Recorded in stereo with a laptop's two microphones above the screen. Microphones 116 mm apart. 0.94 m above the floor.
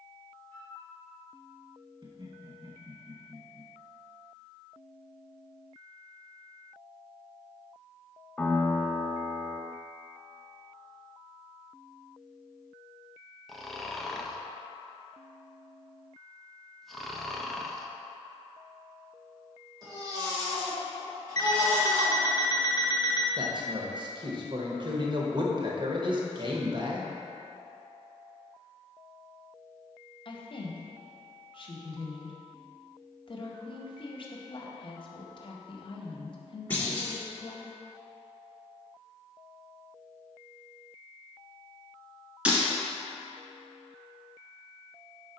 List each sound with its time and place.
0.5 s a flute: 10° left (ahead or behind), 1.7 m
2.0 s laughter: 40° right (ahead or behind), 1.2 m
8.4 s a piano: 10° left (ahead or behind), 0.8 m
13.5 s snoring: centre (ahead or behind), 0.6 m
19.8 s a baby crying: 35° right (ahead or behind), 1.7 m
21.4 s an alarm clock: 35° left (ahead or behind), 0.6 m
23.4 s a man speaking: 40° right (ahead or behind), 0.8 m
30.2 s a woman speaking: 45° left (ahead or behind), 0.7 m
36.7 s a clunk: 15° left (ahead or behind), 1.4 m
42.5 s breaking glass: 10° right (ahead or behind), 1.8 m